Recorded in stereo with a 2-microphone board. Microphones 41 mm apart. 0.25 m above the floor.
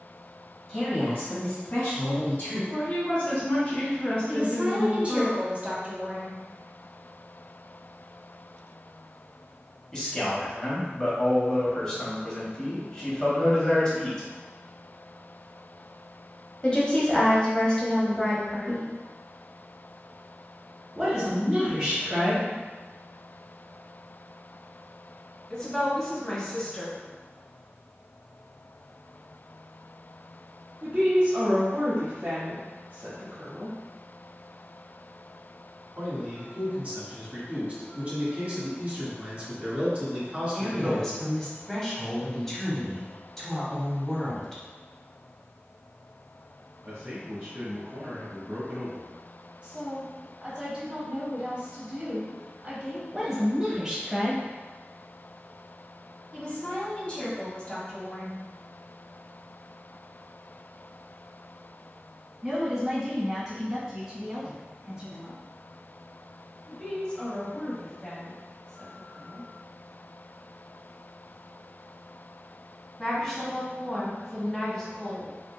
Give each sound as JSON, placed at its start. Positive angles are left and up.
{"t": 0.7, "sound": "a woman speaking", "side_deg": 15, "distance_m": 1.4}
{"t": 2.7, "sound": "a woman speaking", "side_deg": 25, "distance_m": 1.6}
{"t": 4.3, "sound": "a woman speaking", "side_deg": -30, "distance_m": 1.2}
{"t": 9.9, "sound": "a man speaking", "side_deg": 20, "distance_m": 1.2}
{"t": 16.6, "sound": "a woman speaking", "side_deg": 25, "distance_m": 1.1}
{"t": 20.9, "sound": "a woman speaking", "side_deg": -20, "distance_m": 1.6}
{"t": 25.5, "sound": "a woman speaking", "side_deg": 15, "distance_m": 1.2}
{"t": 30.8, "sound": "a woman speaking", "side_deg": -35, "distance_m": 1.2}
{"t": 36.0, "sound": "a man speaking", "side_deg": -35, "distance_m": 1.6}
{"t": 40.5, "sound": "a woman speaking", "side_deg": 10, "distance_m": 1.2}
{"t": 46.9, "sound": "a man speaking", "side_deg": -40, "distance_m": 1.3}
{"t": 49.6, "sound": "a woman speaking", "side_deg": -35, "distance_m": 1.7}
{"t": 53.1, "sound": "a woman speaking", "side_deg": -15, "distance_m": 1.0}
{"t": 56.3, "sound": "a woman speaking", "side_deg": 25, "distance_m": 1.6}
{"t": 62.4, "sound": "a woman speaking", "side_deg": -25, "distance_m": 1.9}
{"t": 66.7, "sound": "a woman speaking", "side_deg": 20, "distance_m": 0.9}
{"t": 73.0, "sound": "a woman speaking", "side_deg": 15, "distance_m": 2.0}